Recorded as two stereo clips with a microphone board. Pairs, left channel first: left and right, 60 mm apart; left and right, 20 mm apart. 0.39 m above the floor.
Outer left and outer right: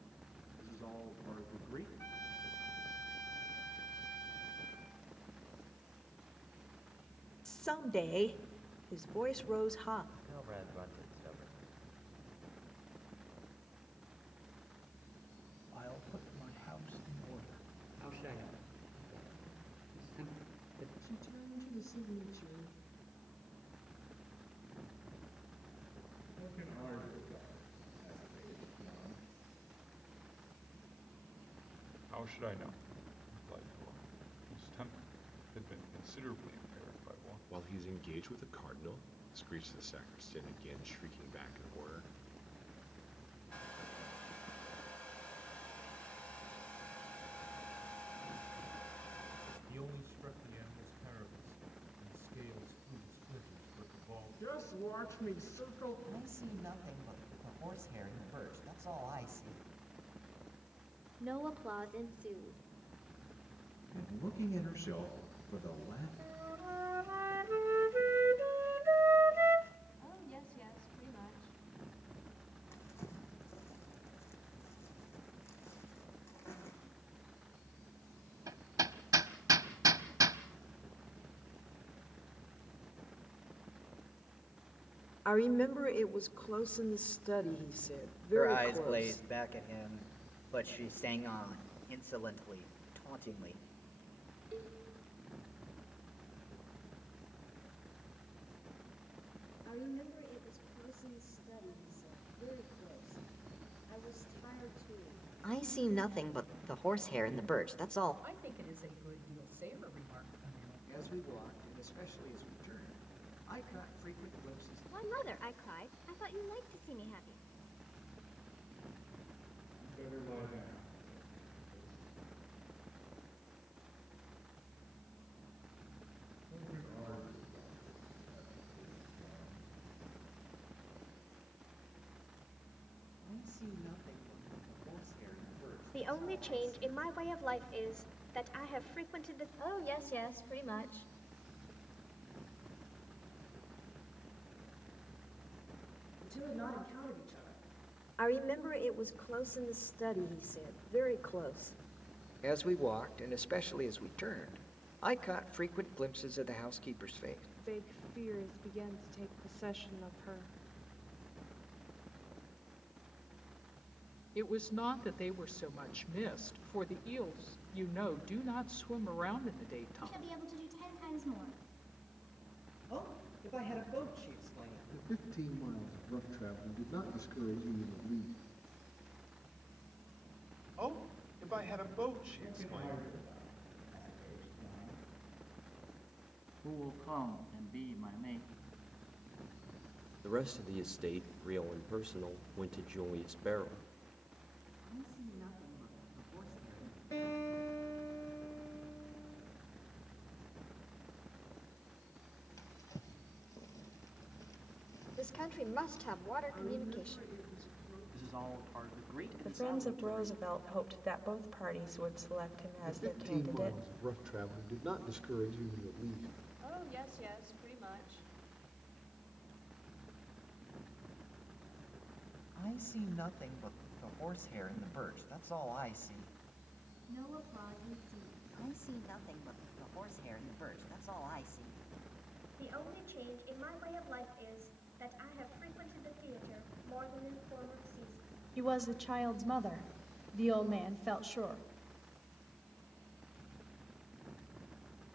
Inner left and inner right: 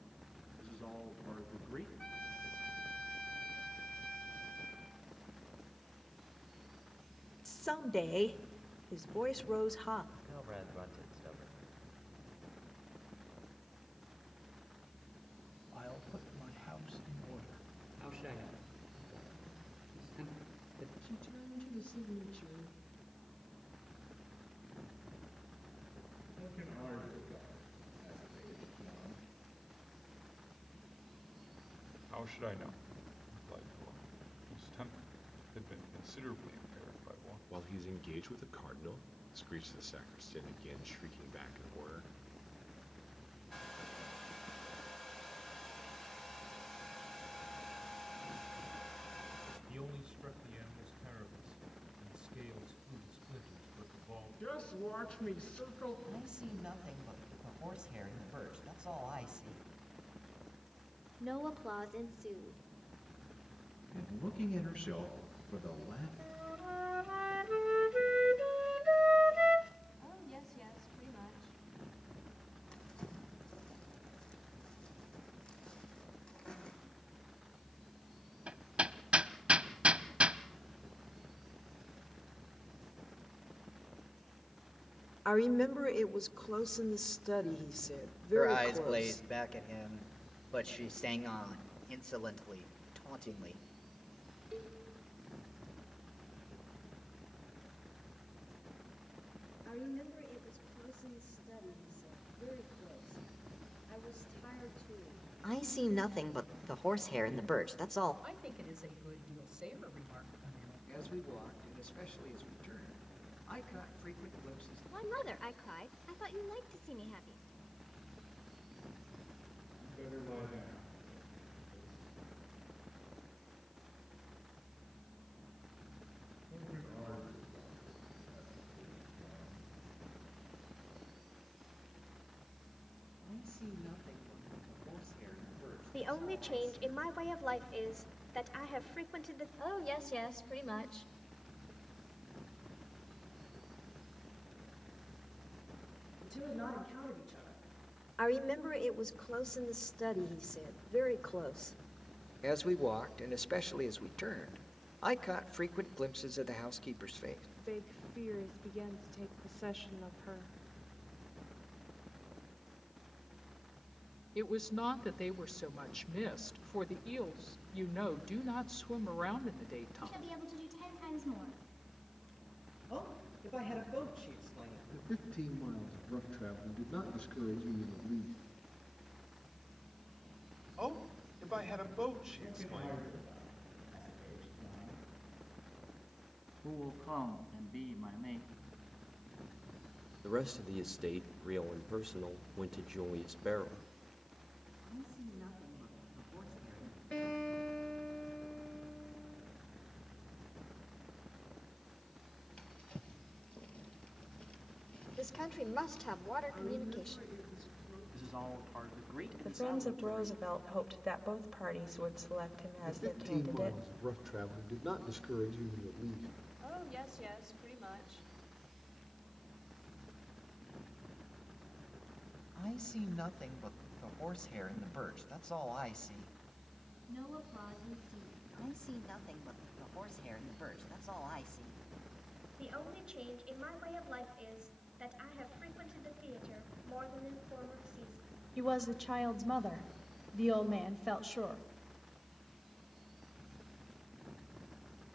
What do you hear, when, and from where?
0.6 s a woman speaking: 70° left (ahead or behind), 5 m
2.0 s a trumpet: 65° left (ahead or behind), 5 m
7.5 s a woman speaking: 10° left (ahead or behind), 0.9 m
10.1 s a man speaking: 30° right (ahead or behind), 1.9 m
15.7 s a man speaking: 30° left (ahead or behind), 2 m
18.0 s a man speaking: 20° right (ahead or behind), 6 m
21.0 s a woman speaking: 70° left (ahead or behind), 5 m
26.4 s a man speaking: 15° left (ahead or behind), 6.5 m
32.1 s a man speaking: 15° right (ahead or behind), 1.5 m
37.5 s a man speaking: 5° left (ahead or behind), 0.8 m
43.5 s a hair dryer: 25° left (ahead or behind), 3 m
49.7 s a man speaking: 50° right (ahead or behind), 1.4 m
54.4 s a woman speaking: 60° left (ahead or behind), 3.5 m
56.0 s a man speaking: 40° right (ahead or behind), 2.5 m
61.2 s a woman speaking: 20° right (ahead or behind), 0.8 m
63.9 s a man speaking: 55° left (ahead or behind), 4.5 m
66.2 s a flute: 45° right (ahead or behind), 0.7 m
70.0 s a woman speaking: 25° left (ahead or behind), 3 m
72.7 s a drawer: 45° left (ahead or behind), 5.5 m
78.5 s hammering: 85° right, 0.6 m
85.2 s a woman speaking: 25° left (ahead or behind), 1.0 m
88.3 s a man speaking: 35° left (ahead or behind), 1.3 m
94.5 s a cowbell: 10° right (ahead or behind), 8.5 m
99.7 s a woman speaking: 80° left, 5.5 m
105.4 s a man speaking: 15° left (ahead or behind), 0.9 m
108.2 s a woman speaking: 35° right (ahead or behind), 1.7 m
110.9 s a man speaking: 70° left (ahead or behind), 4 m
114.9 s a woman speaking: 30° left (ahead or behind), 0.9 m
119.8 s a man speaking: 10° left (ahead or behind), 7.5 m
126.5 s a man speaking: 25° right (ahead or behind), 6 m
133.2 s a man speaking: 30° left (ahead or behind), 6 m
135.9 s a woman speaking: 10° left (ahead or behind), 1.1 m
139.6 s a woman speaking: 35° left (ahead or behind), 1.6 m
146.2 s a woman speaking: 15° left (ahead or behind), 7 m
148.2 s a woman speaking: 35° left (ahead or behind), 1.2 m
152.4 s a man speaking: 20° left (ahead or behind), 0.8 m
157.6 s a woman speaking: centre (ahead or behind), 0.8 m
164.3 s a woman speaking: 20° left (ahead or behind), 0.9 m
170.0 s a woman speaking: 5° left (ahead or behind), 3.5 m
172.9 s a man speaking: 10° left (ahead or behind), 7 m
174.9 s a man speaking: 75° left (ahead or behind), 5 m
180.8 s a man speaking: 20° right (ahead or behind), 2 m
182.4 s a man speaking: 35° right (ahead or behind), 10 m
186.6 s a man speaking: 10° left (ahead or behind), 2.5 m
190.2 s a man speaking: 15° right (ahead or behind), 0.8 m
194.8 s a man speaking: 10° right (ahead or behind), 4 m
197.1 s a guitar: 65° left (ahead or behind), 7 m
202.6 s a drawer: 80° left, 3.5 m
205.2 s a woman speaking: 20° left (ahead or behind), 1.2 m
206.5 s a woman speaking: 20° left (ahead or behind), 5.5 m
208.1 s a woman speaking: 20° right (ahead or behind), 2.5 m
209.4 s a woman speaking: 5° right (ahead or behind), 1.8 m
212.8 s a man speaking: 15° right (ahead or behind), 1.4 m
216.6 s a woman speaking: 20° right (ahead or behind), 2.0 m
222.6 s a man speaking: 35° left (ahead or behind), 1.6 m
227.1 s a woman speaking: 45° right (ahead or behind), 2.5 m
228.5 s a man speaking: 45° left (ahead or behind), 1.8 m
232.6 s a woman speaking: 45° right (ahead or behind), 2.5 m
238.6 s a woman speaking: centre (ahead or behind), 1.4 m